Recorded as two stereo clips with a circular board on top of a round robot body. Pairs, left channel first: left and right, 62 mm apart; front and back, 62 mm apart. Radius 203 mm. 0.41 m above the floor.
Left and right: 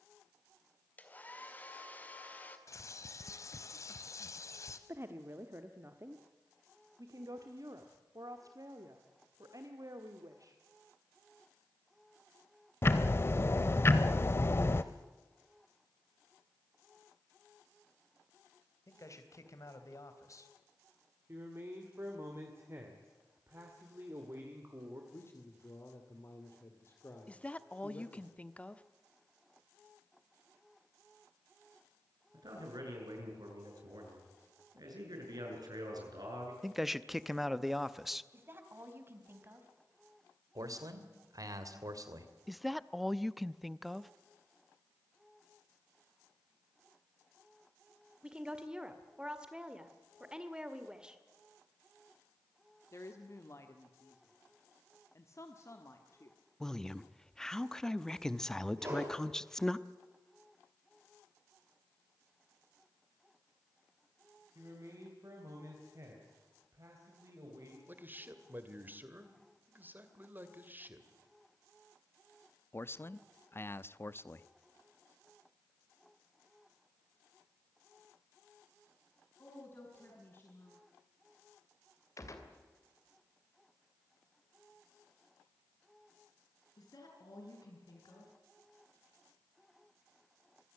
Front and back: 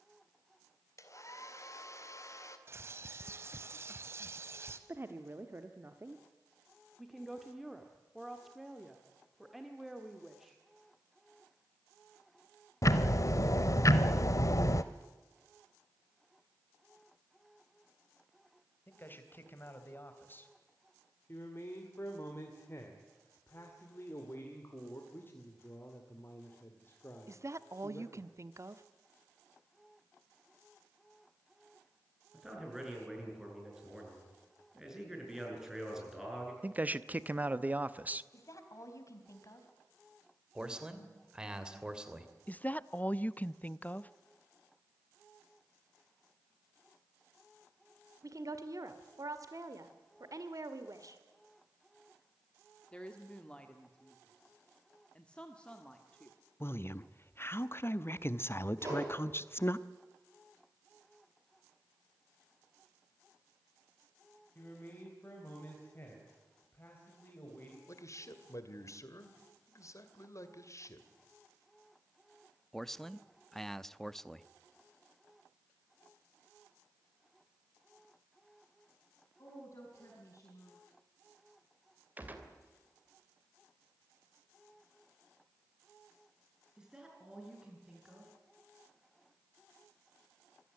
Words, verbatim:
But have you really heard of nothing? We can go to Europe, or Australia, or anywhere we wish. I think I should kick him out of the office. He remained for a moment tense, passively awaiting coordination to be drawn that the miners had described. Is that all you can think of? I found him ready and waiting for me next morning. As eager to be on the trail as a dog. I think I should kick him out of the office. Is that all you can think of? Porcelain? I asked hoarsely. Is that all you can think of? We can go to Europe, or Australia, or anywhere we wish. There is moonlight in this evening, and some sunlight too. William, how could I reconcile it to my conscience not... He remained for a moment tense, passively awaiting... Like a ship, my dear sir. Exactly like a ship. Porcelain? I asked hoarsely. Oh, don't tell me, Shimon. Is that all you can think of?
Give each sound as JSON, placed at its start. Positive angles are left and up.
{"t": 1.0, "sound": "a hair dryer", "azimuth_deg": 30, "distance_m": 2.5}
{"t": 2.7, "sound": "a bird", "azimuth_deg": 130, "distance_m": 0.9}
{"t": 4.9, "sound": "a woman speaking", "azimuth_deg": -135, "distance_m": 1.3}
{"t": 7.0, "sound": "a woman speaking", "azimuth_deg": -95, "distance_m": 1.7}
{"t": 12.8, "sound": "ticking", "azimuth_deg": 35, "distance_m": 0.5}
{"t": 18.9, "sound": "a man speaking", "azimuth_deg": 55, "distance_m": 3.0}
{"t": 21.3, "sound": "a man speaking", "azimuth_deg": -45, "distance_m": 3.0}
{"t": 25.1, "sound": "a man speaking", "azimuth_deg": 50, "distance_m": 2.5}
{"t": 27.3, "sound": "a woman speaking", "azimuth_deg": 155, "distance_m": 1.1}
{"t": 32.3, "sound": "a man speaking", "azimuth_deg": -100, "distance_m": 7.0}
{"t": 36.6, "sound": "a man speaking", "azimuth_deg": -175, "distance_m": 1.1}
{"t": 38.3, "sound": "a woman speaking", "azimuth_deg": -35, "distance_m": 3.5}
{"t": 40.5, "sound": "a man speaking", "azimuth_deg": -105, "distance_m": 3.0}
{"t": 42.5, "sound": "a woman speaking", "azimuth_deg": 0, "distance_m": 0.8}
{"t": 48.2, "sound": "a woman speaking", "azimuth_deg": -165, "distance_m": 2.0}
{"t": 52.9, "sound": "a woman speaking", "azimuth_deg": 70, "distance_m": 1.9}
{"t": 56.6, "sound": "a woman speaking", "azimuth_deg": 15, "distance_m": 1.0}
{"t": 58.8, "sound": "a whoosh", "azimuth_deg": -135, "distance_m": 8.5}
{"t": 64.5, "sound": "a man speaking", "azimuth_deg": -55, "distance_m": 4.0}
{"t": 67.9, "sound": "a man speaking", "azimuth_deg": -30, "distance_m": 2.5}
{"t": 72.7, "sound": "a man speaking", "azimuth_deg": 80, "distance_m": 1.0}
{"t": 79.4, "sound": "a woman speaking", "azimuth_deg": 40, "distance_m": 6.5}
{"t": 82.2, "sound": "a gunshot", "azimuth_deg": 120, "distance_m": 3.0}
{"t": 86.8, "sound": "a woman speaking", "azimuth_deg": 100, "distance_m": 7.0}